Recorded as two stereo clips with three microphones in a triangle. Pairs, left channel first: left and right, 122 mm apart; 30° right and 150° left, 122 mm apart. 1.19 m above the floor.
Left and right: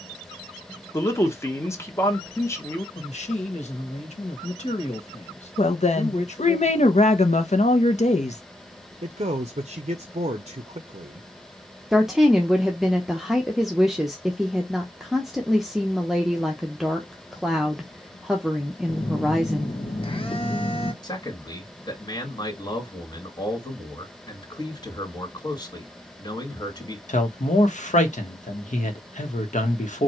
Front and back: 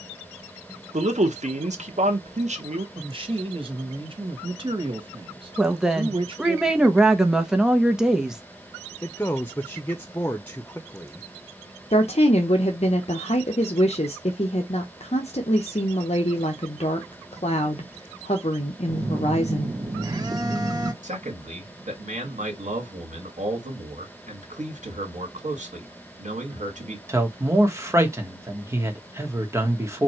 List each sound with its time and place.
0.9 s a man speaking: 155° left, 1.3 m
3.0 s a man speaking: 105° left, 1.5 m
5.6 s a woman speaking: 65° left, 0.9 m
9.0 s a man speaking: 105° right, 0.5 m
11.9 s a woman speaking: 5° right, 0.8 m
18.9 s a phone buzzing: 105° left, 0.9 m
21.0 s a man speaking: 145° left, 1.9 m
27.1 s a man speaking: 85° left, 1.2 m